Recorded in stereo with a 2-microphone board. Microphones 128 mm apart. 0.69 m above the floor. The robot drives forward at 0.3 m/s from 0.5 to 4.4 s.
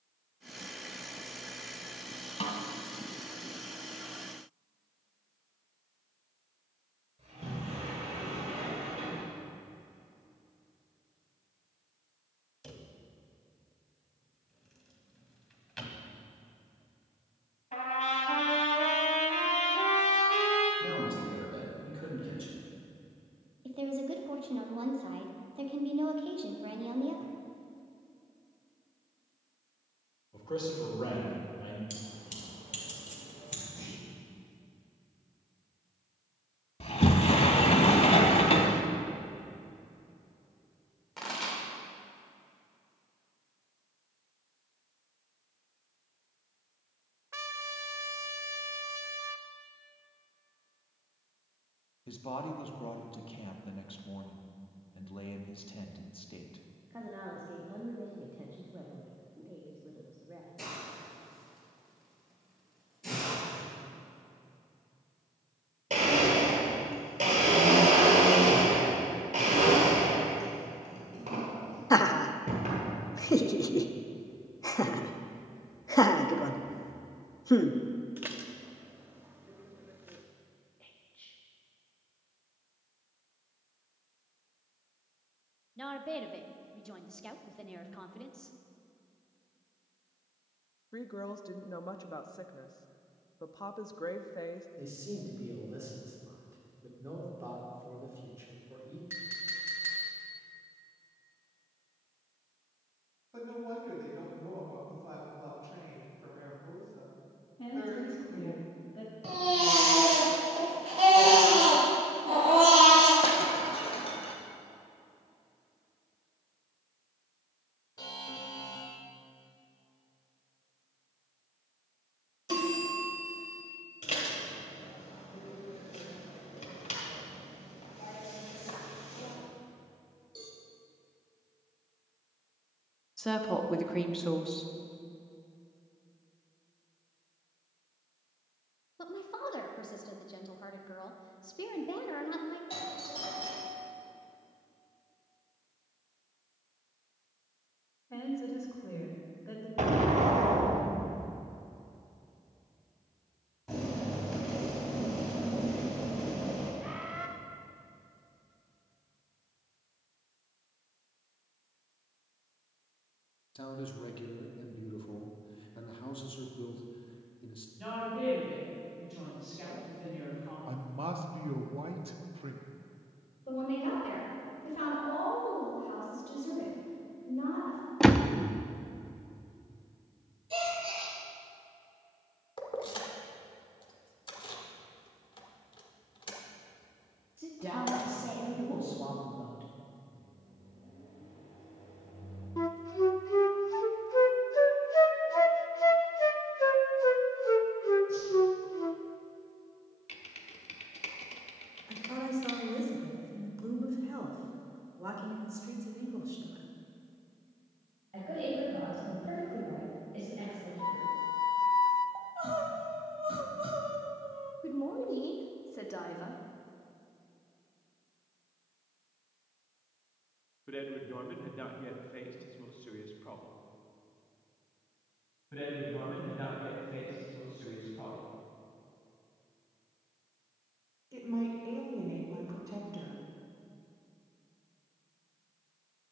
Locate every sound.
2.4 s a snare drum: 55° left (ahead or behind), 1.3 m; by 2.7 s 60° left (ahead or behind), 1.3 m
7.2 s a sliding door: 55° right (ahead or behind), 3.5 m
12.6 s a drawer: 5° left (ahead or behind), 1.7 m
17.7 s a trumpet: 75° left (ahead or behind), 2 m
20.8 s a man speaking: 45° right (ahead or behind), 3.5 m
23.6 s a woman speaking: 45° right (ahead or behind), 1.1 m
30.3 s a man speaking: 35° left (ahead or behind), 2.5 m
31.9 s keys jangling: 75° left (ahead or behind), 2.0 m
33.8 s a clunk: 25° right (ahead or behind), 4 m
36.8 s a sliding door: 55° left (ahead or behind), 0.9 m
41.2 s a pop: 5° left (ahead or behind), 2.5 m
47.3 s a trumpet: 20° right (ahead or behind), 0.5 m
52.1 s a man speaking: 45° left (ahead or behind), 0.9 m
56.9 s a woman speaking: 20° right (ahead or behind), 1.2 m
60.6 s a hiss: 5° left (ahead or behind), 3 m
65.9 s a blender: 70° right (ahead or behind), 2.5 m
71.9 s laughter: 30° left (ahead or behind), 0.6 m
78.2 s dishes clattering: 15° right (ahead or behind), 0.8 m
80.8 s whispering: 10° left (ahead or behind), 1.3 m
85.8 s a woman speaking: 5° left (ahead or behind), 0.8 m
90.9 s a woman speaking: 30° left (ahead or behind), 0.5 m
94.8 s a man speaking: 20° right (ahead or behind), 2 m
99.1 s a clink: 20° right (ahead or behind), 2.5 m
103.3 s a woman speaking: 25° right (ahead or behind), 4 m
107.6 s a woman speaking: 45° left (ahead or behind), 1.4 m
109.2 s a baby crying: 55° right (ahead or behind), 3.5 m
113.2 s breaking glass: 50° left (ahead or behind), 2.0 m
118.0 s a buzzer: 30° left (ahead or behind), 0.9 m
122.5 s a bell: 35° right (ahead or behind), 3 m
124.0 s dishes clattering: 65° left (ahead or behind), 2.5 m
130.3 s a cowbell: 40° right (ahead or behind), 3.5 m
133.2 s a woman speaking: 5° left (ahead or behind), 0.8 m
139.0 s a woman speaking: 35° left (ahead or behind), 1.0 m
142.7 s a doorbell: 45° left (ahead or behind), 1.9 m
148.1 s a woman speaking: 25° left (ahead or behind), 2.5 m
149.8 s an explosion: 65° right (ahead or behind), 1.1 m
153.7 s boiling: 5° left (ahead or behind), 4 m
156.8 s a bird: 10° right (ahead or behind), 0.8 m
163.6 s a man speaking: 45° left (ahead or behind), 1.2 m
167.8 s a woman speaking: centre (ahead or behind), 4.5 m
170.7 s a man speaking: 50° right (ahead or behind), 1.0 m
173.5 s a woman speaking: 70° left (ahead or behind), 3.5 m
178.0 s a door slam: 5° left (ahead or behind), 0.5 m
180.5 s a gasp: 45° right (ahead or behind), 3 m
182.6 s keys jangling: 40° left (ahead or behind), 1.3 m
187.4 s a woman speaking: 15° right (ahead or behind), 1.6 m
190.1 s a microwave: 70° left (ahead or behind), 3.5 m
192.6 s a flute: 25° left (ahead or behind), 0.6 m
198.1 s a whoosh: 20° right (ahead or behind), 4 m
200.1 s typing on a keyboard: 55° left (ahead or behind), 1.1 m
201.9 s a woman speaking: 25° right (ahead or behind), 2 m
208.1 s a woman speaking: 75° right (ahead or behind), 4 m
210.8 s a flute: 30° left (ahead or behind), 0.5 m
212.2 s crying: 45° right (ahead or behind), 1.1 m
214.6 s a woman speaking: 20° left (ahead or behind), 1.2 m
220.7 s a man speaking: 10° left (ahead or behind), 1.3 m
225.5 s a man speaking: 15° left (ahead or behind), 3.5 m
231.1 s a woman speaking: 30° right (ahead or behind), 2.5 m